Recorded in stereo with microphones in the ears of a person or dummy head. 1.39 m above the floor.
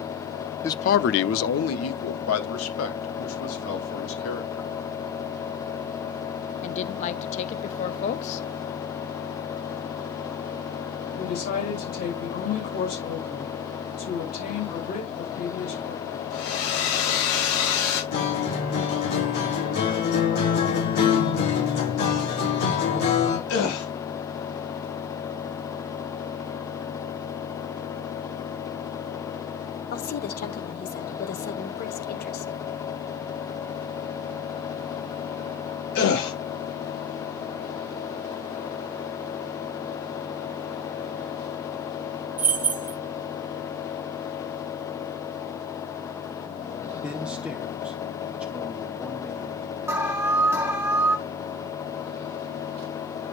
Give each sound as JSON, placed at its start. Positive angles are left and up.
{"t": 0.6, "sound": "a man speaking", "side_deg": 15, "distance_m": 0.6}
{"t": 6.6, "sound": "a woman speaking", "side_deg": 40, "distance_m": 0.6}
{"t": 11.2, "sound": "a woman speaking", "side_deg": 45, "distance_m": 6.0}
{"t": 16.3, "sound": "a hair dryer", "side_deg": 75, "distance_m": 5.5}
{"t": 18.1, "sound": "a guitar", "side_deg": 50, "distance_m": 4.5}
{"t": 23.5, "sound": "a gasp", "side_deg": 85, "distance_m": 5.5}
{"t": 29.9, "sound": "a woman speaking", "side_deg": 45, "distance_m": 1.6}
{"t": 36.0, "sound": "a gasp", "side_deg": 70, "distance_m": 7.0}
{"t": 42.4, "sound": "keys jangling", "side_deg": -10, "distance_m": 0.6}
{"t": 47.0, "sound": "a man speaking", "side_deg": -10, "distance_m": 0.9}
{"t": 49.9, "sound": "an alarm", "side_deg": -20, "distance_m": 2.0}